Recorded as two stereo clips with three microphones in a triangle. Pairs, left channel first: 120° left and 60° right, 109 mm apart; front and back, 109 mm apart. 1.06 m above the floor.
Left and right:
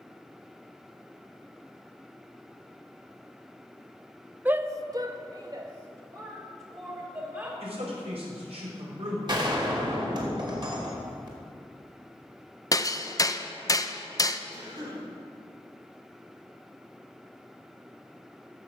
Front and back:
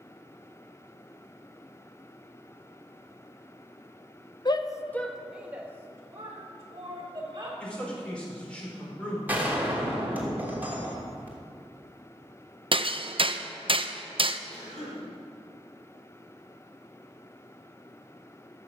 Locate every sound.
4.5 s a shout: 10° left, 0.8 m; by 7.5 s 120° right, 3 m
7.6 s a man speaking: 80° right, 4.5 m
9.3 s a gunshot: 105° right, 3 m
12.7 s hammering: 165° left, 0.5 m
14.5 s a cough: 5° right, 5 m